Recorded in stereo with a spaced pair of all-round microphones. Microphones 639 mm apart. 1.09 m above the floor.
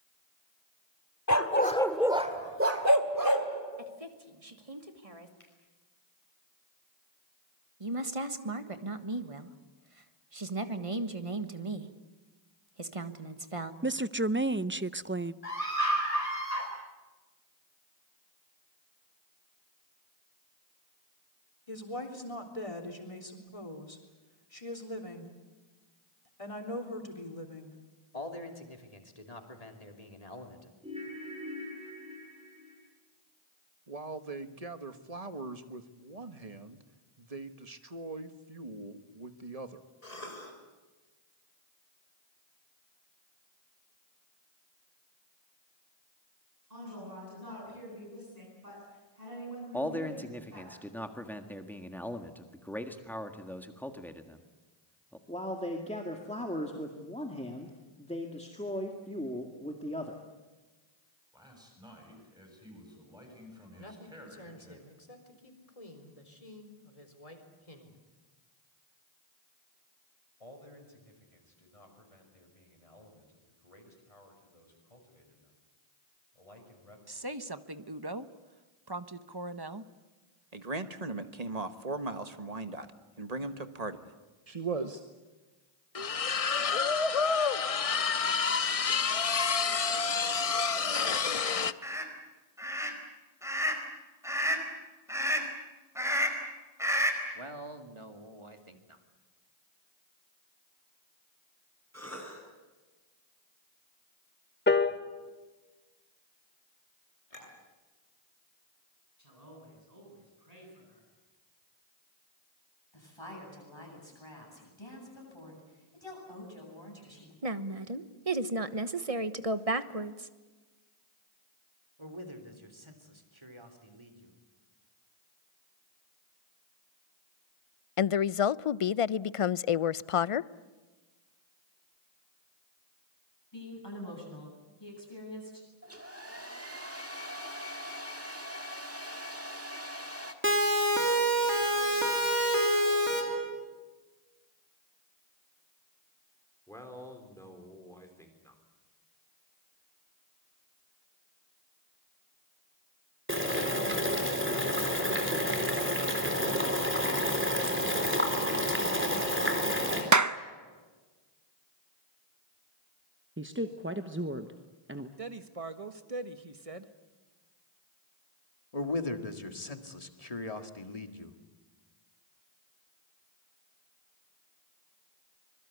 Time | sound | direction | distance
1.3 | a dog barking | 25° left (ahead or behind) | 1.3 m
3.8 | a woman speaking | 60° right (ahead or behind) | 2.5 m
5.4 | a finger snap | 55° left (ahead or behind) | 6 m
7.8 | a woman speaking | 55° right (ahead or behind) | 1.6 m
13.8 | a woman speaking | 20° right (ahead or behind) | 0.6 m
15.4 | a scream | 70° left (ahead or behind) | 4.5 m
21.7 | a woman speaking | 60° left (ahead or behind) | 3.5 m
28.1 | a man speaking | 75° left (ahead or behind) | 3 m
30.8 | a ringtone | 10° right (ahead or behind) | 9.5 m
33.9 | a man speaking | 70° right (ahead or behind) | 1.6 m
40.0 | a cough | 75° left (ahead or behind) | 5.5 m
46.7 | a woman speaking | 85° right | 9.5 m
49.7 | a man speaking | 5° left (ahead or behind) | 1.7 m
55.3 | a man speaking | 10° left (ahead or behind) | 2 m
61.3 | a man speaking | 5° right (ahead or behind) | 8 m
63.8 | a man speaking | 65° left (ahead or behind) | 4 m
70.4 | a man speaking | 60° left (ahead or behind) | 6 m
77.1 | a woman speaking | 35° right (ahead or behind) | 1.1 m
80.5 | a man speaking | 80° right | 1.5 m
84.5 | a man speaking | 65° right (ahead or behind) | 1.1 m
86.0 | a splash | 60° left (ahead or behind) | 0.8 m
91.8 | a scream | 5° right (ahead or behind) | 4.5 m
97.3 | a man speaking | 50° right (ahead or behind) | 2.5 m
101.9 | a cough | 25° right (ahead or behind) | 9 m
104.7 | a piano | 15° left (ahead or behind) | 0.9 m
107.3 | a clink | 60° left (ahead or behind) | 9.5 m
109.2 | a man speaking | 75° right (ahead or behind) | 9.5 m
112.9 | a woman speaking | 45° left (ahead or behind) | 9 m
117.4 | a woman speaking | 60° right (ahead or behind) | 1.3 m
122.0 | a man speaking | 45° right (ahead or behind) | 3.5 m
128.0 | a woman speaking | 60° left (ahead or behind) | 0.5 m
133.5 | a woman speaking | 40° left (ahead or behind) | 10 m
135.8 | a hair dryer | 20° right (ahead or behind) | 1.9 m
140.4 | a siren | 20° right (ahead or behind) | 3 m
146.7 | a man speaking | 5° left (ahead or behind) | 4 m
153.3 | boiling | 20° right (ahead or behind) | 3.5 m
160.1 | a clap | 30° right (ahead or behind) | 0.7 m
163.4 | a woman speaking | 20° right (ahead or behind) | 1.0 m
165.2 | a man speaking | 60° right (ahead or behind) | 1.5 m
168.7 | a man speaking | 70° left (ahead or behind) | 2 m